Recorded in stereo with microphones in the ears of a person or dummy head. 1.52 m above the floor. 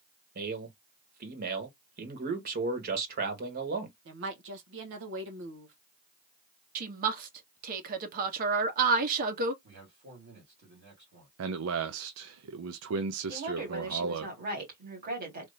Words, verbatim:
Male, female, in groups, or just traveling alone. There might just be another way to move. She must take her departure, or I shall go. We have four minutes to the next one. And at last, it was twin sister of Norhala. She wondered whether she was not right, and regretted that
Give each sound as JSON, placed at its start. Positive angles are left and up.
{"t": 0.3, "sound": "a man speaking", "side_deg": -50, "distance_m": 1.4}
{"t": 4.0, "sound": "a woman speaking", "side_deg": -65, "distance_m": 1.0}
{"t": 6.8, "sound": "a woman speaking", "side_deg": -45, "distance_m": 1.1}
{"t": 9.6, "sound": "a man speaking", "side_deg": -55, "distance_m": 2.0}
{"t": 11.4, "sound": "a man speaking", "side_deg": -70, "distance_m": 0.6}
{"t": 13.3, "sound": "a woman speaking", "side_deg": -50, "distance_m": 2.0}